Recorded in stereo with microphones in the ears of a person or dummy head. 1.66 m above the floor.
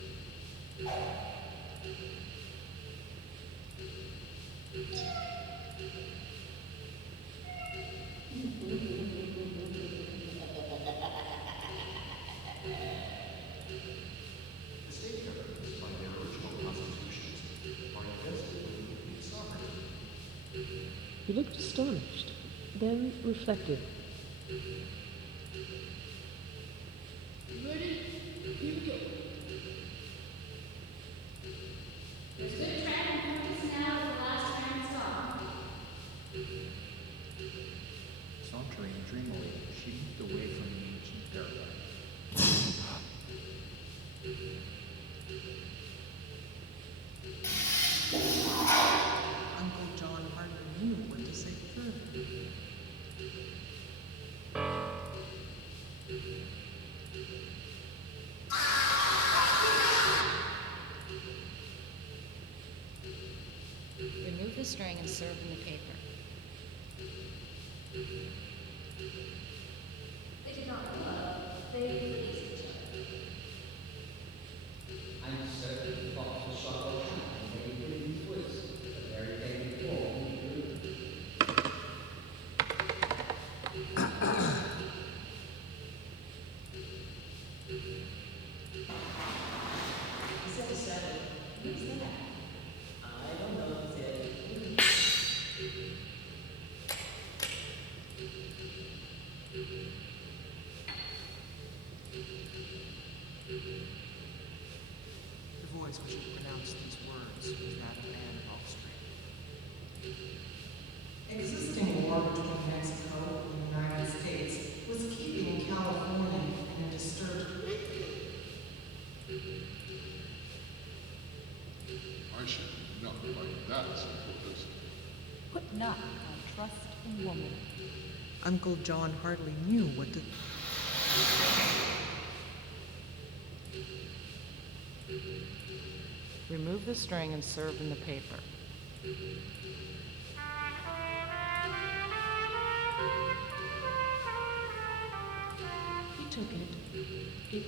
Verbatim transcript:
He looked astonished, then reflected. You ready? Here we go. There's good track and compass now of the last train stop. Sauntering dreamily, she moved away from the ancient paradise. Uncle John hardly knew what to say further. Remove the string and serve in the paper. They did not love, they released each other. I certainly thought the shot was happening when he did twist. The very day before he grew. He said seven. What's that? I don't know. The voice which had pronounced these words was that of Anne of Austria. Existing war between Mexico and the United States was keeping California in a disturbed state. I should not like that, Sir Porthos. Put not our trust in woman. Uncle John hardly knew what to... Remove the string and serve in the paper. He took it. It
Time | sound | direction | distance
0.8 | a whoosh | 25° left (ahead or behind) | 9 m
4.9 | a cat meowing | 75° right (ahead or behind) | 5 m
8.3 | laughter | 25° right (ahead or behind) | 5.5 m
14.9 | a man speaking | 50° left (ahead or behind) | 6.5 m
21.3 | a woman speaking | 35° right (ahead or behind) | 0.6 m
27.5 | a child speaking | 55° right (ahead or behind) | 3 m
32.4 | a woman speaking | 70° left (ahead or behind) | 4 m
38.4 | a man speaking | 60° right (ahead or behind) | 1.8 m
42.3 | breathing | 10° left (ahead or behind) | 1.0 m
47.4 | a toilet flushing | 10° left (ahead or behind) | 4 m
49.5 | a woman speaking | 70° right (ahead or behind) | 2.5 m
54.5 | a piano | 10° right (ahead or behind) | 0.7 m
58.5 | a scream | 80° left | 3 m
64.2 | a woman speaking | 50° right (ahead or behind) | 1.0 m
70.4 | a woman speaking | 75° left (ahead or behind) | 7 m
75.2 | a man speaking | 5° right (ahead or behind) | 7.5 m
81.4 | typing on a keyboard | 20° right (ahead or behind) | 0.7 m
84.0 | throat clearing | 60° left (ahead or behind) | 0.9 m
88.9 | footsteps | 30° left (ahead or behind) | 6.5 m
90.4 | a woman speaking | 50° left (ahead or behind) | 8 m
94.8 | breaking glass | 5° left (ahead or behind) | 0.9 m
96.9 | a camera shutter | 15° left (ahead or behind) | 3 m
100.9 | a piano | 45° left (ahead or behind) | 3 m
105.6 | a woman speaking | 60° left (ahead or behind) | 1.4 m
111.3 | a woman speaking | 70° left (ahead or behind) | 8 m
117.6 | a blender | 5° left (ahead or behind) | 3 m
122.3 | a man speaking | 60° right (ahead or behind) | 3.5 m
125.5 | a woman speaking | 30° left (ahead or behind) | 1.1 m
128.4 | a woman speaking | 50° left (ahead or behind) | 0.5 m
130.3 | a whoosh | 5° left (ahead or behind) | 4 m
136.5 | a woman speaking | 15° right (ahead or behind) | 0.6 m
140.4 | a trumpet | 50° right (ahead or behind) | 1.7 m
146.2 | a woman speaking | 35° left (ahead or behind) | 1.8 m